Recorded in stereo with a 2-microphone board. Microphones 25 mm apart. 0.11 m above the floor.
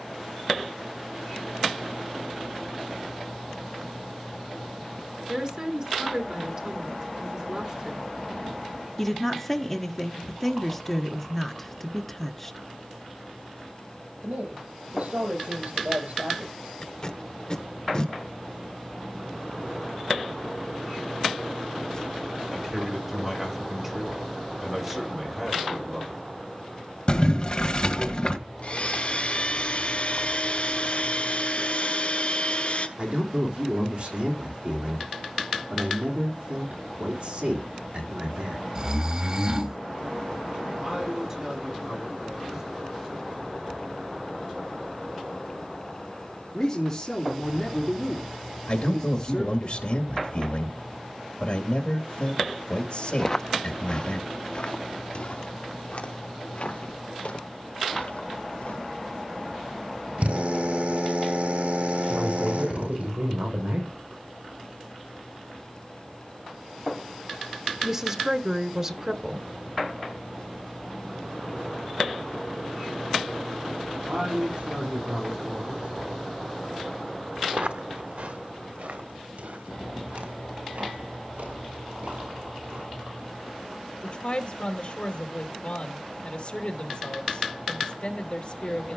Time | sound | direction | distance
5.3 | a woman speaking | 35° right (ahead or behind) | 2 m
9.0 | a woman speaking | 10° left (ahead or behind) | 1.4 m
14.2 | a man speaking | 80° right | 9.5 m
16.8 | tape being pulled | 35° left (ahead or behind) | 1.4 m
22.5 | a man speaking | 15° right (ahead or behind) | 5 m
27.1 | boiling | 45° left (ahead or behind) | 1.7 m
28.6 | a blender | 60° left (ahead or behind) | 1.8 m
33.0 | a man speaking | 55° right (ahead or behind) | 4.5 m
38.8 | snoring | 35° right (ahead or behind) | 2 m
40.8 | a man speaking | 25° right (ahead or behind) | 6 m
46.5 | a man speaking | 25° left (ahead or behind) | 3 m
48.7 | a man speaking | 55° left (ahead or behind) | 2.5 m
53.2 | footsteps | 20° left (ahead or behind) | 0.8 m
60.2 | a drill | 75° right (ahead or behind) | 5 m
62.1 | a man speaking | 75° right (ahead or behind) | 6.5 m
67.8 | a woman speaking | 20° right (ahead or behind) | 1.1 m
74.0 | a man speaking | 50° right (ahead or behind) | 7.5 m
77.5 | footsteps | 80° right | 1.4 m
84.0 | a woman speaking | 50° left (ahead or behind) | 2.5 m